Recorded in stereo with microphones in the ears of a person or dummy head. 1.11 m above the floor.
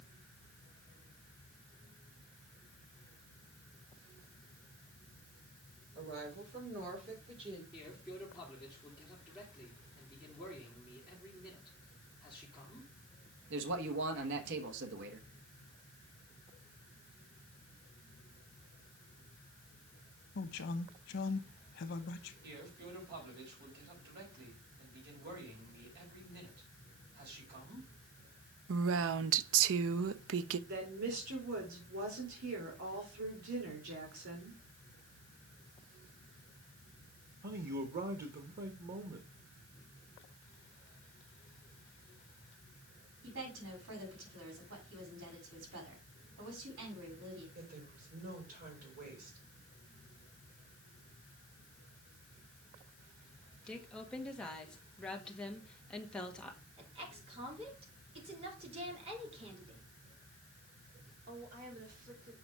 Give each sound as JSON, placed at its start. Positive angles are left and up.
{"t": 6.0, "sound": "a woman speaking", "side_deg": -60, "distance_m": 4.5}
{"t": 7.7, "sound": "a man speaking", "side_deg": 0, "distance_m": 3.0}
{"t": 13.5, "sound": "a man speaking", "side_deg": -65, "distance_m": 1.3}
{"t": 20.4, "sound": "a man speaking", "side_deg": 60, "distance_m": 0.9}
{"t": 22.4, "sound": "a man speaking", "side_deg": -55, "distance_m": 4.5}
{"t": 28.7, "sound": "a woman speaking", "side_deg": -70, "distance_m": 0.6}
{"t": 30.7, "sound": "a woman speaking", "side_deg": -70, "distance_m": 4.0}
{"t": 37.4, "sound": "a man speaking", "side_deg": -55, "distance_m": 1.0}
{"t": 43.2, "sound": "a woman speaking", "side_deg": -70, "distance_m": 5.5}
{"t": 47.5, "sound": "a woman speaking", "side_deg": -55, "distance_m": 4.5}
{"t": 53.7, "sound": "a woman speaking", "side_deg": 10, "distance_m": 1.6}
{"t": 56.8, "sound": "a woman speaking", "side_deg": -35, "distance_m": 3.0}
{"t": 61.3, "sound": "a woman speaking", "side_deg": -45, "distance_m": 3.0}